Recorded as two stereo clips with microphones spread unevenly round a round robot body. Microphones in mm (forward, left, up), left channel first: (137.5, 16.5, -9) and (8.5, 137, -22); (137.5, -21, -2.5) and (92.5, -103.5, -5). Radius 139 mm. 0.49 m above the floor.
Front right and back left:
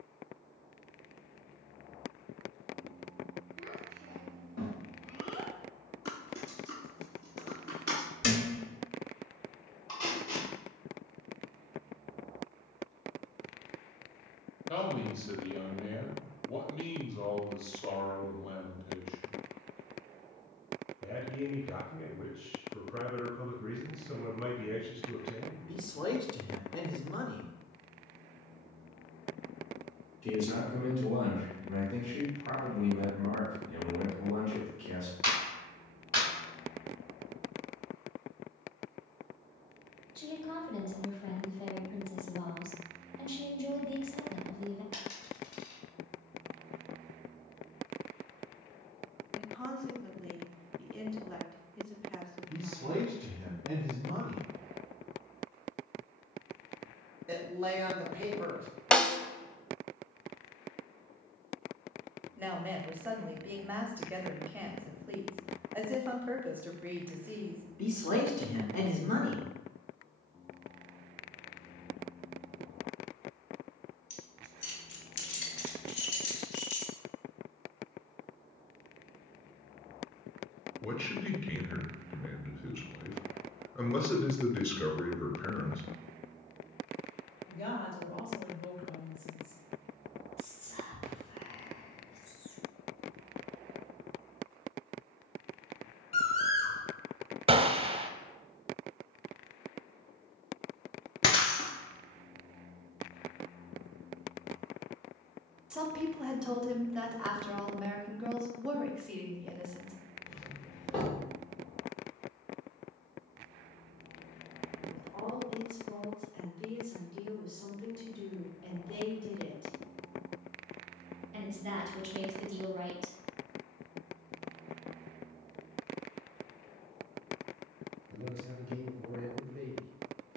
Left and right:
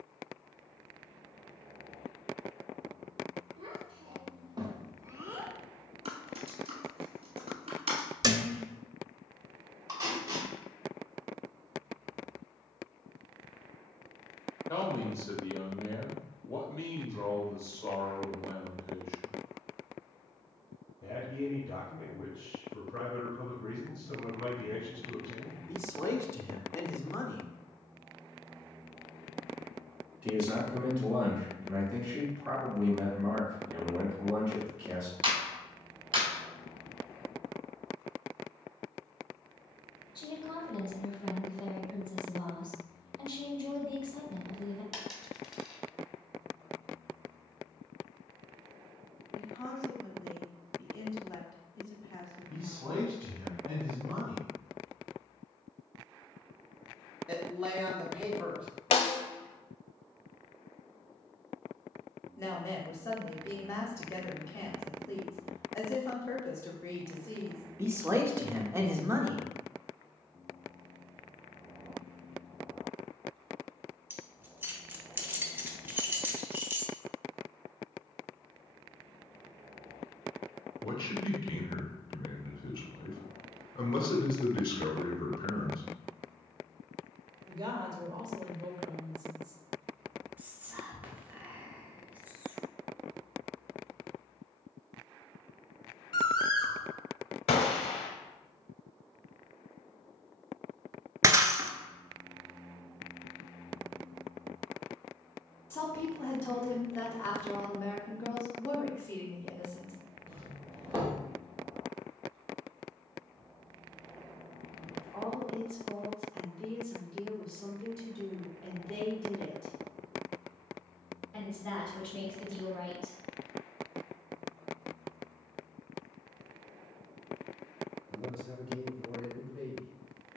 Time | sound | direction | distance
3.6 | a child speaking | 115° right | 1.3 m
6.0 | typing on a keyboard | 120° right | 1.2 m
8.2 | a thud | 70° right | 1.2 m
9.9 | tape being pulled | 105° right | 1.0 m
14.7 | a man speaking | 5° left | 1.7 m
21.0 | a man speaking | 25° left | 1.7 m
25.7 | a man speaking | 15° left | 1.0 m
30.2 | a man speaking | 55° right | 1.4 m
35.2 | a clap | 115° right | 1.9 m
40.1 | a woman speaking | 20° left | 2.5 m
44.9 | a dropped coin | 25° right | 2 m
49.4 | a woman speaking | 45° left | 1.2 m
52.5 | a man speaking | straight behind | 1.7 m
57.3 | a woman speaking | 175° right | 0.7 m
58.9 | a snare drum | 40° left | 0.7 m
62.4 | a woman speaking | 75° left | 0.8 m
67.8 | a man speaking | 70° right | 1.0 m
74.1 | keys jangling | 50° right | 0.9 m
80.8 | a man speaking | 35° left | 1.4 m
87.5 | a woman speaking | 85° right | 1.4 m
90.4 | whispering | 70° right | 1.2 m
96.1 | a bird | 15° left | 1.0 m
97.5 | a gunshot | 75° left | 0.6 m
101.2 | breaking glass | 80° right | 0.5 m
105.7 | a woman speaking | 65° left | 0.8 m
110.3 | a doorbell | 125° right | 1.4 m
114.8 | a woman speaking | 10° right | 1.4 m
121.3 | a woman speaking | 140° left | 0.9 m
128.1 | a man speaking | 165° left | 1.6 m